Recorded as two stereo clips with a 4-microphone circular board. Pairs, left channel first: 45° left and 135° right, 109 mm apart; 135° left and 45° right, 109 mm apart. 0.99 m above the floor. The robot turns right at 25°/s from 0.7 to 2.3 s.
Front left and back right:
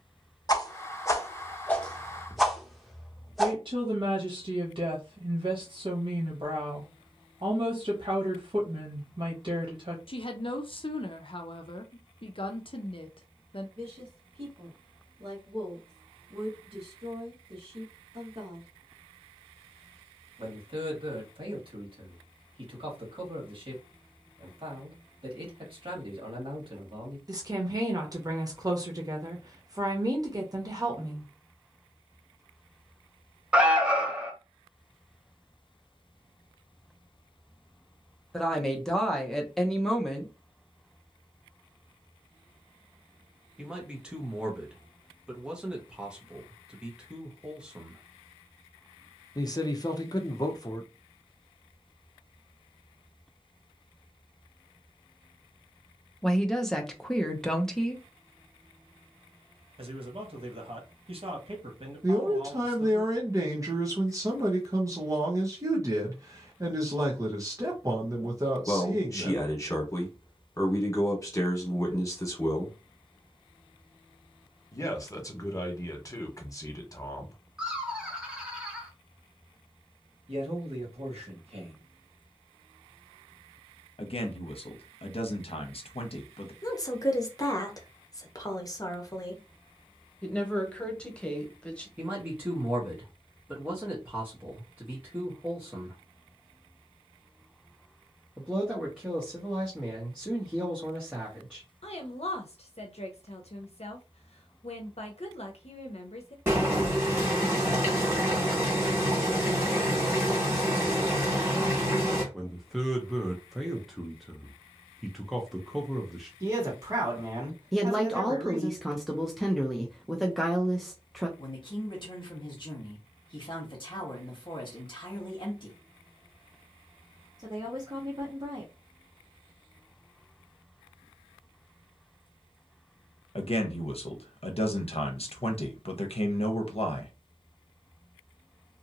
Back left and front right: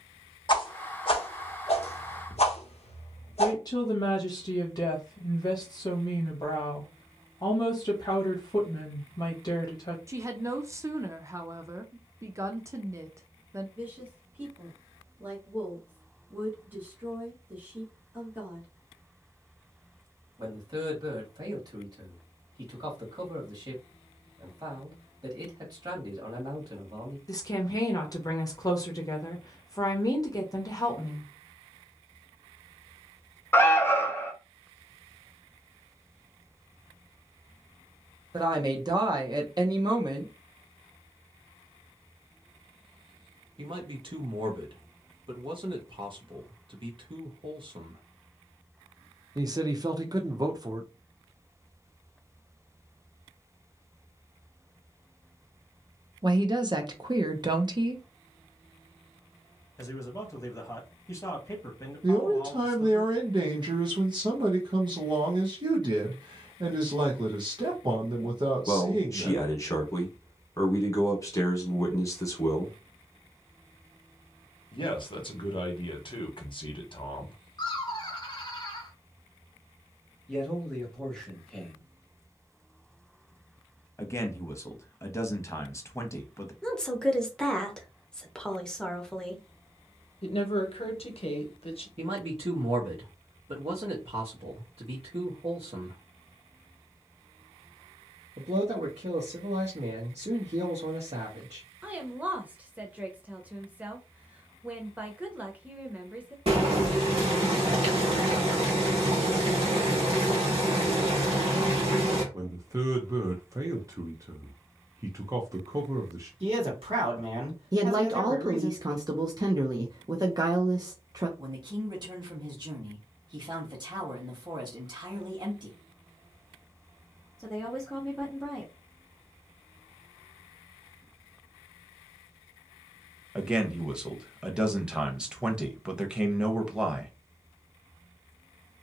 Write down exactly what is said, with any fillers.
Wait till the majesty of death invests so mean a brow. Almost a powdered footman might dare to touch. She had no sooner, however, begun to knit than vicious people, like wolves, would destroy the sheep of God. When the third bird failed to return, he took off the cover of the ship and found that it had stranded on a mountain of Arnie. This campaign ought to bring us closer together, for I mean to get them to help me. But I may die at any moment. He might be too morbid, but wasn't it possible to be too wholesome? He said he felt he couldn't vote for it. Why, he does act queer, don't he? As he was about to leave the hut, he saw a paper pinned to the only time they are in danger is when somebody comes along as you did, and is likely to step on them without well, seeing them. Well, she added sharply, are we to go upstairs and witness this will? Yes, that's a good idea too, conceded Tom. Yet only a portion came. Again he whistled, a dozen times, twenty, but the... Not so good as that, said Polly sorrowfully. It never occurred to Kate that she... He might be too morbid, but wasn't it possible to be too wholesome? A blow that would kill a civilized man soon heals one a savage. I am lost, said Drakestail to himself, when by good luck he remembers that... When the third bird failed to return, he took off the cover of the ship. He is a proud man. He had liked all police constables tenderly, with a guileless truck. When the king returned from his journey, he found the tower in the forest entirely empty. So they always call me Button Bright. Again he whistled, a dozen times, twenty, but there came no reply.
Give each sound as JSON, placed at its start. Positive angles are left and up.
{"t": 0.5, "sound": "a whoosh", "azimuth_deg": 95, "distance_m": 0.6}
{"t": 3.4, "sound": "a woman speaking", "azimuth_deg": -175, "distance_m": 0.9}
{"t": 10.1, "sound": "a woman speaking", "azimuth_deg": 15, "distance_m": 0.5}
{"t": 13.8, "sound": "a woman speaking", "azimuth_deg": -115, "distance_m": 1.3}
{"t": 20.4, "sound": "a man speaking", "azimuth_deg": -95, "distance_m": 1.8}
{"t": 27.3, "sound": "a woman speaking", "azimuth_deg": 180, "distance_m": 0.8}
{"t": 33.5, "sound": "an alarm", "azimuth_deg": 160, "distance_m": 0.7}
{"t": 38.3, "sound": "a woman speaking", "azimuth_deg": -40, "distance_m": 0.7}
{"t": 43.6, "sound": "a man speaking", "azimuth_deg": -55, "distance_m": 1.0}
{"t": 49.4, "sound": "a man speaking", "azimuth_deg": 0, "distance_m": 0.6}
{"t": 56.2, "sound": "a woman speaking", "azimuth_deg": -40, "distance_m": 0.6}
{"t": 59.8, "sound": "a man speaking", "azimuth_deg": -160, "distance_m": 1.1}
{"t": 62.0, "sound": "a man speaking", "azimuth_deg": -80, "distance_m": 0.8}
{"t": 68.7, "sound": "a man speaking", "azimuth_deg": 90, "distance_m": 1.1}
{"t": 74.7, "sound": "a man speaking", "azimuth_deg": 100, "distance_m": 0.9}
{"t": 77.6, "sound": "laughter", "azimuth_deg": 145, "distance_m": 0.6}
{"t": 80.3, "sound": "a man speaking", "azimuth_deg": -145, "distance_m": 1.5}
{"t": 84.0, "sound": "a man speaking", "azimuth_deg": 70, "distance_m": 0.7}
{"t": 86.6, "sound": "a woman speaking", "azimuth_deg": 55, "distance_m": 0.8}
{"t": 90.2, "sound": "a woman speaking", "azimuth_deg": 125, "distance_m": 0.9}
{"t": 92.0, "sound": "a man speaking", "azimuth_deg": -60, "distance_m": 1.1}
{"t": 98.4, "sound": "a man speaking", "azimuth_deg": -55, "distance_m": 1.0}
{"t": 101.8, "sound": "a woman speaking", "azimuth_deg": 30, "distance_m": 0.7}
{"t": 106.5, "sound": "boiling", "azimuth_deg": -70, "distance_m": 1.4}
{"t": 112.3, "sound": "a man speaking", "azimuth_deg": -45, "distance_m": 0.6}
{"t": 116.4, "sound": "a man speaking", "azimuth_deg": -75, "distance_m": 1.9}
{"t": 117.7, "sound": "a man speaking", "azimuth_deg": -45, "distance_m": 0.5}
{"t": 121.4, "sound": "a man speaking", "azimuth_deg": 5, "distance_m": 1.1}
{"t": 127.4, "sound": "a woman speaking", "azimuth_deg": -140, "distance_m": 0.9}
{"t": 133.3, "sound": "a man speaking", "azimuth_deg": 35, "distance_m": 0.7}